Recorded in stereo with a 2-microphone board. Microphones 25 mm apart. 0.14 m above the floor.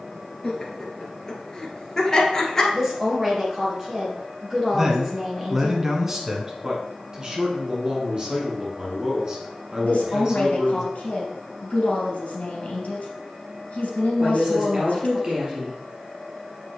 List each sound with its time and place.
0.4 s laughter: 20° left (ahead or behind), 2 m
2.7 s a woman speaking: 10° right (ahead or behind), 3 m
4.7 s a man speaking: 15° right (ahead or behind), 1.1 m
6.6 s a man speaking: 30° right (ahead or behind), 1.9 m
9.8 s a woman speaking: 65° left (ahead or behind), 3 m
14.2 s a woman speaking: 30° right (ahead or behind), 3.5 m